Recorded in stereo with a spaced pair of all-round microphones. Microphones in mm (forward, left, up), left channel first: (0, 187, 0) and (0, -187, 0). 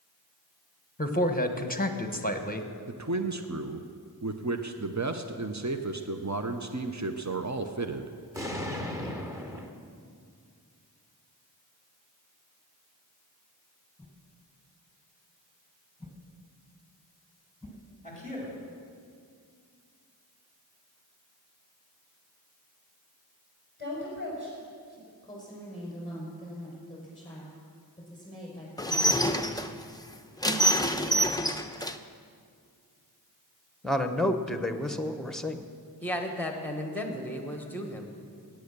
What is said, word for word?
Her forehead contracted slightly. A twin screw, with which the best and safest of modern steamships are all fitted. Don't approach. Coulson remained alone, feeling like a guilty child, but dismayed by the Not a note did they whistle or sing. He added that an indemnity was due him.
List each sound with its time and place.
1.0 s a man speaking: 20° left (ahead or behind), 1.2 m
2.9 s a man speaking: 45° right (ahead or behind), 0.7 m
8.3 s an explosion: 10° right (ahead or behind), 1.2 m
14.0 s a whoosh: 10° right (ahead or behind), 3 m
18.0 s a man speaking: 20° right (ahead or behind), 4 m
23.8 s a woman speaking: 30° right (ahead or behind), 6 m
25.2 s a woman speaking: 10° left (ahead or behind), 6 m
28.8 s dishes clattering: 10° left (ahead or behind), 0.6 m
33.8 s a man speaking: centre (ahead or behind), 0.8 m
36.0 s a man speaking: 5° left (ahead or behind), 1.5 m